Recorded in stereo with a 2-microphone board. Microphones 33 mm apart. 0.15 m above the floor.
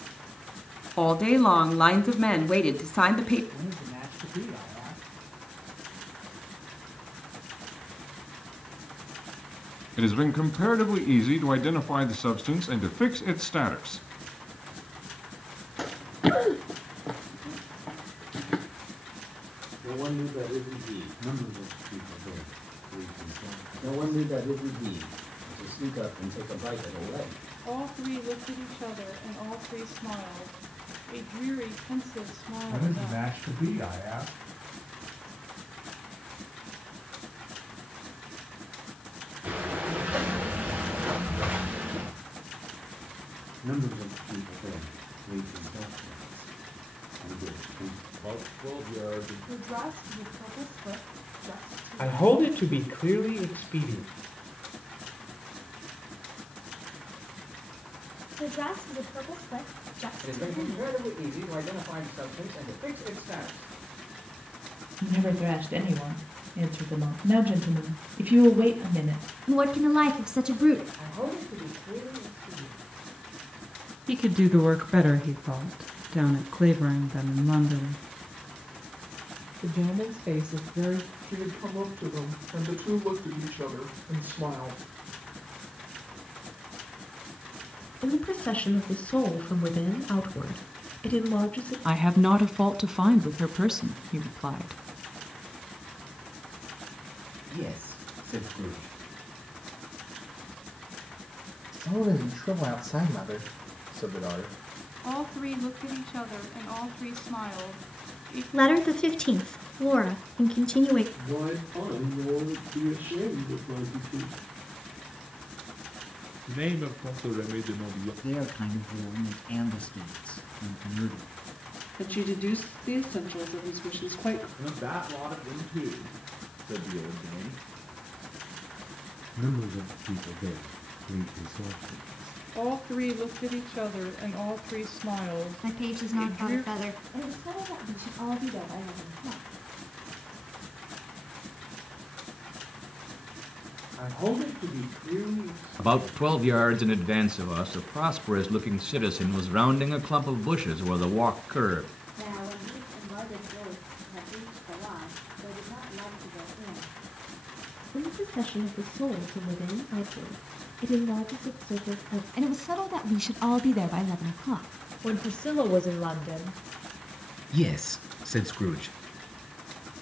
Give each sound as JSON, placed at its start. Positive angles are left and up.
{"t": 1.0, "sound": "a woman speaking", "side_deg": 25, "distance_m": 1.4}
{"t": 3.5, "sound": "a man speaking", "side_deg": -70, "distance_m": 5.5}
{"t": 10.0, "sound": "a man speaking", "side_deg": 20, "distance_m": 1.1}
{"t": 15.8, "sound": "running footsteps", "side_deg": -5, "distance_m": 0.6}
{"t": 19.8, "sound": "a man speaking", "side_deg": -80, "distance_m": 9.0}
{"t": 21.2, "sound": "a man speaking", "side_deg": -80, "distance_m": 7.0}
{"t": 23.8, "sound": "a man speaking", "side_deg": -75, "distance_m": 7.0}
{"t": 27.6, "sound": "a woman speaking", "side_deg": -5, "distance_m": 3.5}
{"t": 32.7, "sound": "a man speaking", "side_deg": -65, "distance_m": 7.5}
{"t": 39.4, "sound": "breathing", "side_deg": -60, "distance_m": 3.0}
{"t": 43.6, "sound": "a man speaking", "side_deg": -80, "distance_m": 7.0}
{"t": 48.2, "sound": "a man speaking", "side_deg": -55, "distance_m": 5.5}
{"t": 49.5, "sound": "a woman speaking", "side_deg": -80, "distance_m": 6.0}
{"t": 52.0, "sound": "a man speaking", "side_deg": 60, "distance_m": 3.5}
{"t": 58.4, "sound": "a woman speaking", "side_deg": 25, "distance_m": 3.0}
{"t": 60.2, "sound": "a man speaking", "side_deg": -70, "distance_m": 6.5}
{"t": 65.0, "sound": "a woman speaking", "side_deg": -65, "distance_m": 4.0}
{"t": 69.5, "sound": "a woman speaking", "side_deg": -25, "distance_m": 1.4}
{"t": 71.0, "sound": "a man speaking", "side_deg": -65, "distance_m": 5.0}
{"t": 74.1, "sound": "a woman speaking", "side_deg": -25, "distance_m": 1.9}
{"t": 79.6, "sound": "a woman speaking", "side_deg": -40, "distance_m": 3.0}
{"t": 81.3, "sound": "a woman speaking", "side_deg": -75, "distance_m": 10.0}
{"t": 88.0, "sound": "a woman speaking", "side_deg": 40, "distance_m": 2.0}
{"t": 91.8, "sound": "a woman speaking", "side_deg": -15, "distance_m": 1.0}
{"t": 97.5, "sound": "a man speaking", "side_deg": -80, "distance_m": 8.0}
{"t": 101.7, "sound": "a man speaking", "side_deg": -10, "distance_m": 4.0}
{"t": 105.0, "sound": "a woman speaking", "side_deg": 20, "distance_m": 1.5}
{"t": 108.5, "sound": "a woman speaking", "side_deg": 20, "distance_m": 1.9}
{"t": 111.2, "sound": "a woman speaking", "side_deg": -80, "distance_m": 10.0}
{"t": 116.5, "sound": "a man speaking", "side_deg": -40, "distance_m": 1.9}
{"t": 118.2, "sound": "a man speaking", "side_deg": 40, "distance_m": 1.7}
{"t": 122.0, "sound": "a woman speaking", "side_deg": 50, "distance_m": 3.0}
{"t": 124.6, "sound": "a man speaking", "side_deg": -50, "distance_m": 2.5}
{"t": 129.4, "sound": "a man speaking", "side_deg": -25, "distance_m": 2.0}
{"t": 132.6, "sound": "a woman speaking", "side_deg": 5, "distance_m": 2.0}
{"t": 135.6, "sound": "a woman speaking", "side_deg": -15, "distance_m": 1.5}
{"t": 137.1, "sound": "a woman speaking", "side_deg": -80, "distance_m": 7.5}
{"t": 144.0, "sound": "a man speaking", "side_deg": -70, "distance_m": 6.5}
{"t": 145.8, "sound": "a man speaking", "side_deg": -25, "distance_m": 1.1}
{"t": 152.2, "sound": "a woman speaking", "side_deg": -60, "distance_m": 5.5}
{"t": 157.9, "sound": "a woman speaking", "side_deg": 35, "distance_m": 2.5}
{"t": 162.4, "sound": "a woman speaking", "side_deg": -10, "distance_m": 1.0}
{"t": 165.0, "sound": "a woman speaking", "side_deg": 25, "distance_m": 3.0}
{"t": 167.5, "sound": "a man speaking", "side_deg": 10, "distance_m": 1.6}